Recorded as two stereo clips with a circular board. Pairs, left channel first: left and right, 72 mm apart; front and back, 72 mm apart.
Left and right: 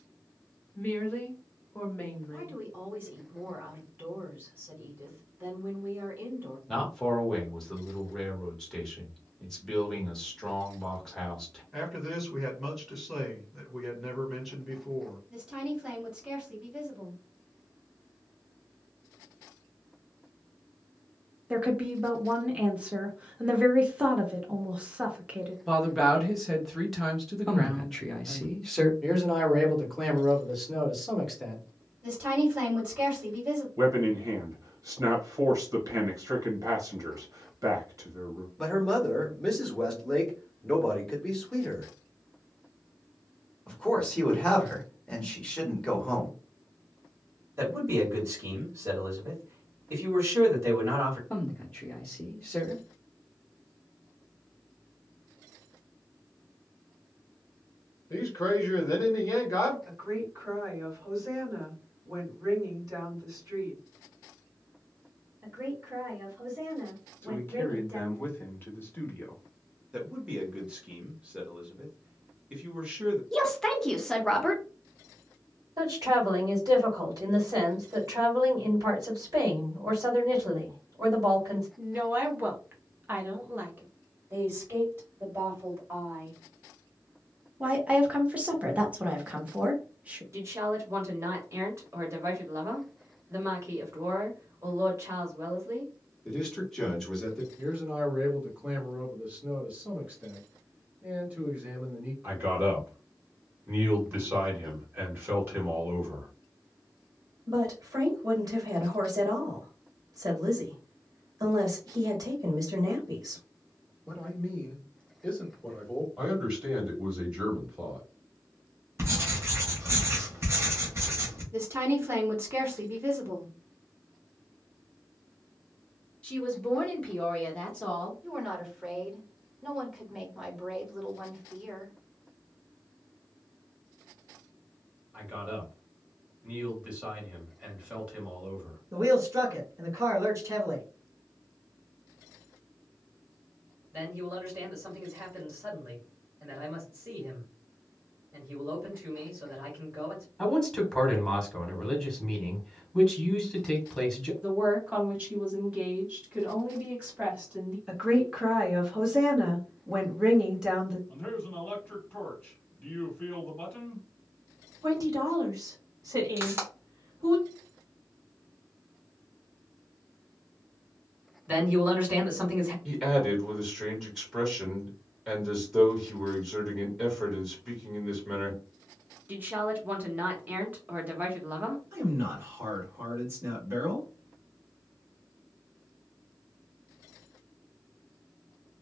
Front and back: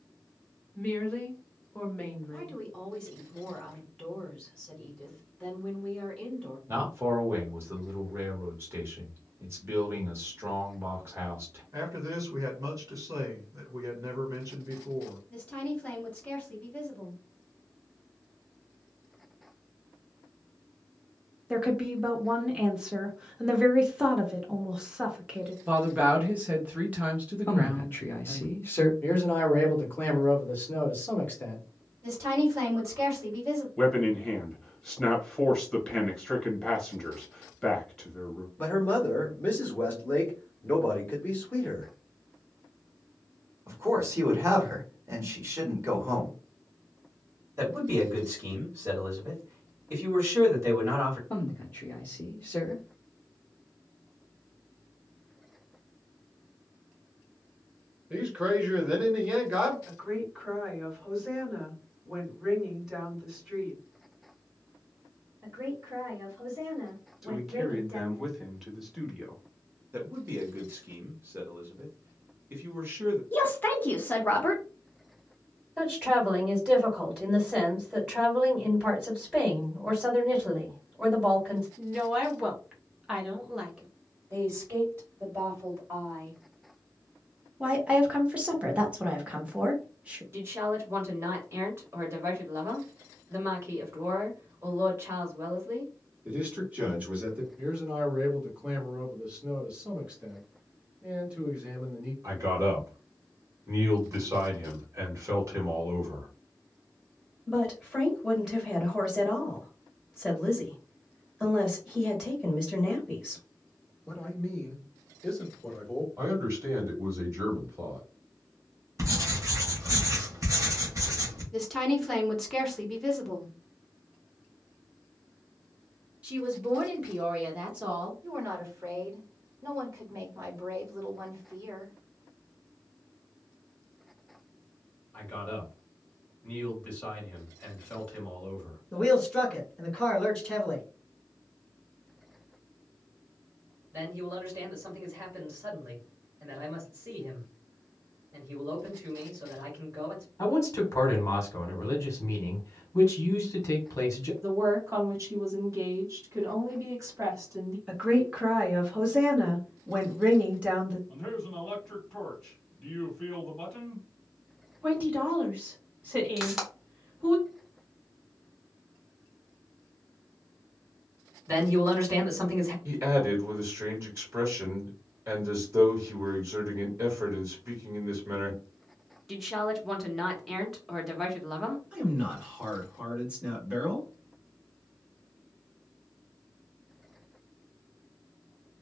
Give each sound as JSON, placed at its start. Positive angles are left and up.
{"t": 0.8, "sound": "a woman speaking", "azimuth_deg": 50, "distance_m": 1.0}
{"t": 2.3, "sound": "a woman speaking", "azimuth_deg": -70, "distance_m": 1.3}
{"t": 6.7, "sound": "a man speaking", "azimuth_deg": 165, "distance_m": 1.3}
{"t": 11.7, "sound": "a man speaking", "azimuth_deg": 180, "distance_m": 1.4}
{"t": 15.3, "sound": "a woman speaking", "azimuth_deg": -35, "distance_m": 1.4}
{"t": 21.5, "sound": "a woman speaking", "azimuth_deg": -125, "distance_m": 0.7}
{"t": 25.7, "sound": "a woman speaking", "azimuth_deg": 180, "distance_m": 0.7}
{"t": 27.5, "sound": "a man speaking", "azimuth_deg": 10, "distance_m": 0.8}
{"t": 29.0, "sound": "a man speaking", "azimuth_deg": 0, "distance_m": 1.0}
{"t": 32.0, "sound": "a woman speaking", "azimuth_deg": -140, "distance_m": 2.0}
{"t": 33.8, "sound": "a man speaking", "azimuth_deg": -80, "distance_m": 1.2}
{"t": 38.6, "sound": "a man speaking", "azimuth_deg": 15, "distance_m": 1.0}
{"t": 43.7, "sound": "a man speaking", "azimuth_deg": 155, "distance_m": 1.1}
{"t": 47.6, "sound": "a man speaking", "azimuth_deg": -145, "distance_m": 1.8}
{"t": 51.3, "sound": "a man speaking", "azimuth_deg": 35, "distance_m": 0.8}
{"t": 58.1, "sound": "a man speaking", "azimuth_deg": 110, "distance_m": 1.3}
{"t": 59.9, "sound": "a woman speaking", "azimuth_deg": -100, "distance_m": 1.9}
{"t": 65.4, "sound": "a woman speaking", "azimuth_deg": -135, "distance_m": 1.8}
{"t": 67.2, "sound": "a man speaking", "azimuth_deg": 95, "distance_m": 0.9}
{"t": 69.9, "sound": "a man speaking", "azimuth_deg": -155, "distance_m": 1.0}
{"t": 73.3, "sound": "a woman speaking", "azimuth_deg": 15, "distance_m": 0.8}
{"t": 75.8, "sound": "a woman speaking", "azimuth_deg": -100, "distance_m": 1.9}
{"t": 81.8, "sound": "a woman speaking", "azimuth_deg": -110, "distance_m": 0.9}
{"t": 84.3, "sound": "a woman speaking", "azimuth_deg": -135, "distance_m": 2.0}
{"t": 87.6, "sound": "a woman speaking", "azimuth_deg": -135, "distance_m": 0.8}
{"t": 90.3, "sound": "a woman speaking", "azimuth_deg": -135, "distance_m": 1.3}
{"t": 96.2, "sound": "a man speaking", "azimuth_deg": 160, "distance_m": 1.1}
{"t": 97.6, "sound": "a man speaking", "azimuth_deg": -130, "distance_m": 1.2}
{"t": 102.2, "sound": "a man speaking", "azimuth_deg": -140, "distance_m": 1.4}
{"t": 107.5, "sound": "a woman speaking", "azimuth_deg": -100, "distance_m": 1.5}
{"t": 114.1, "sound": "a man speaking", "azimuth_deg": 55, "distance_m": 1.2}
{"t": 116.2, "sound": "a man speaking", "azimuth_deg": -155, "distance_m": 1.8}
{"t": 119.0, "sound": "writing", "azimuth_deg": -140, "distance_m": 1.0}
{"t": 121.5, "sound": "a woman speaking", "azimuth_deg": -85, "distance_m": 0.9}
{"t": 126.2, "sound": "a woman speaking", "azimuth_deg": 140, "distance_m": 1.2}
{"t": 128.2, "sound": "a woman speaking", "azimuth_deg": -175, "distance_m": 1.2}
{"t": 135.1, "sound": "a man speaking", "azimuth_deg": -45, "distance_m": 1.3}
{"t": 138.9, "sound": "a man speaking", "azimuth_deg": -75, "distance_m": 1.6}
{"t": 143.9, "sound": "a man speaking", "azimuth_deg": -130, "distance_m": 2.0}
{"t": 150.4, "sound": "a man speaking", "azimuth_deg": 10, "distance_m": 1.2}
{"t": 154.4, "sound": "a woman speaking", "azimuth_deg": -160, "distance_m": 1.6}
{"t": 157.9, "sound": "a woman speaking", "azimuth_deg": -155, "distance_m": 1.1}
{"t": 161.1, "sound": "a man speaking", "azimuth_deg": 70, "distance_m": 1.4}
{"t": 164.8, "sound": "a woman speaking", "azimuth_deg": -115, "distance_m": 1.8}
{"t": 166.4, "sound": "a pop", "azimuth_deg": -100, "distance_m": 1.0}
{"t": 171.5, "sound": "a man speaking", "azimuth_deg": -150, "distance_m": 2.0}
{"t": 172.8, "sound": "a man speaking", "azimuth_deg": -175, "distance_m": 1.3}
{"t": 179.3, "sound": "a woman speaking", "azimuth_deg": -90, "distance_m": 0.8}
{"t": 181.9, "sound": "a man speaking", "azimuth_deg": -115, "distance_m": 1.7}